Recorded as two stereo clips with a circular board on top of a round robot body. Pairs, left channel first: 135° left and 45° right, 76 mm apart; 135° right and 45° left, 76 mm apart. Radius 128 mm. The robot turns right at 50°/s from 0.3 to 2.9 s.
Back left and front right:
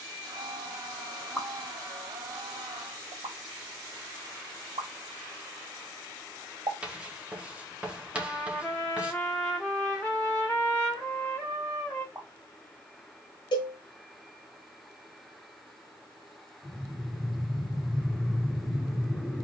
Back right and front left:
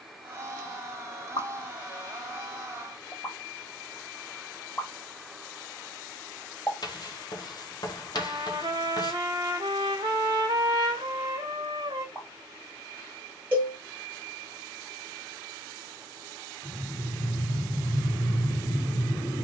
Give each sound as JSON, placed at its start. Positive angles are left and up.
{"t": 1.4, "sound": "a pop", "azimuth_deg": -145, "distance_m": 1.3}
{"t": 6.8, "sound": "writing", "azimuth_deg": -120, "distance_m": 1.5}
{"t": 8.1, "sound": "a trumpet", "azimuth_deg": 60, "distance_m": 0.5}
{"t": 12.2, "sound": "a pop", "azimuth_deg": -95, "distance_m": 0.9}
{"t": 13.5, "sound": "a cowbell", "azimuth_deg": 115, "distance_m": 1.3}
{"t": 16.6, "sound": "breathing", "azimuth_deg": -145, "distance_m": 3.0}